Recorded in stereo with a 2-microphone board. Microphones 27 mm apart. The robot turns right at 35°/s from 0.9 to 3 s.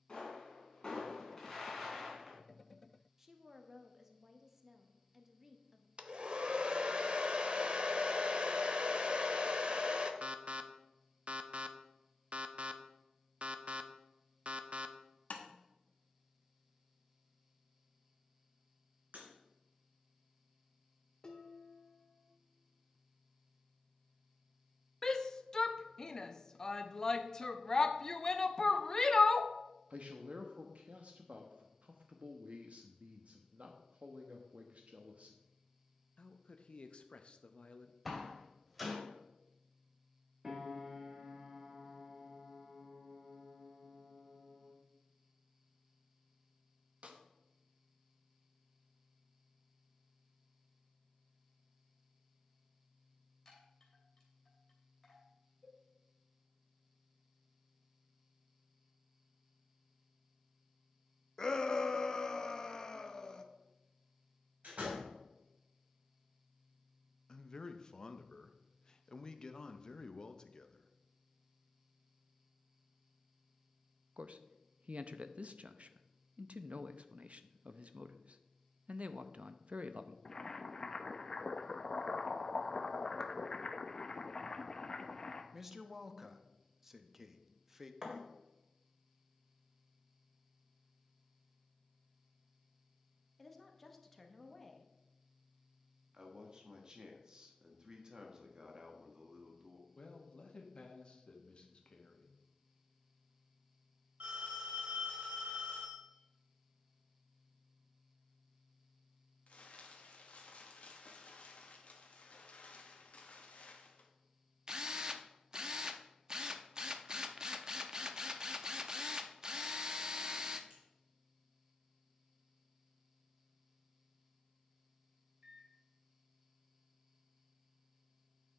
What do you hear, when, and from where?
0.1 s a pop: 145° left, 3 m; by 2.4 s 160° right, 3 m
3.2 s a woman speaking: 15° right (ahead or behind), 1.0 m
6.0 s a hair dryer: 45° right (ahead or behind), 0.7 m
10.2 s an alarm: 50° right (ahead or behind), 0.5 m
15.3 s tapping: 70° left (ahead or behind), 1.1 m
19.1 s breaking glass: 75° right (ahead or behind), 3 m
21.2 s dishes clattering: 25° left (ahead or behind), 1.2 m
25.0 s a shout: 20° left (ahead or behind), 0.6 m
29.9 s a man speaking: 55° right (ahead or behind), 0.8 m
36.2 s a man speaking: 45° left (ahead or behind), 0.6 m
38.0 s a door slam: centre (ahead or behind), 2.5 m
40.4 s a piano: 30° right (ahead or behind), 1.8 m
47.0 s a snare drum: 50° right (ahead or behind), 1.0 m
53.5 s a chime: 10° left (ahead or behind), 2.5 m
55.6 s a cowbell: 20° right (ahead or behind), 2.5 m
61.4 s a shout: 25° left (ahead or behind), 0.8 m
64.6 s a door slam: 60° right (ahead or behind), 3.5 m
67.3 s a man speaking: 30° left (ahead or behind), 0.6 m
74.2 s a man speaking: 50° right (ahead or behind), 0.6 m
80.2 s boiling: 20° left (ahead or behind), 0.7 m
85.5 s a man speaking: 15° right (ahead or behind), 0.8 m
88.0 s a thud: 25° right (ahead or behind), 1.7 m
93.4 s a woman speaking: 5° left (ahead or behind), 1.0 m
96.1 s a man speaking: 25° right (ahead or behind), 1.3 m
100.0 s a man speaking: 40° left (ahead or behind), 1.4 m
104.2 s a phone ringing: 75° right (ahead or behind), 2.5 m
109.5 s crumpling: 55° left (ahead or behind), 1.4 m
114.7 s a drill: 25° right (ahead or behind), 0.6 m
120.7 s scissors: 40° right (ahead or behind), 3.5 m
125.4 s a microwave: 65° right (ahead or behind), 2 m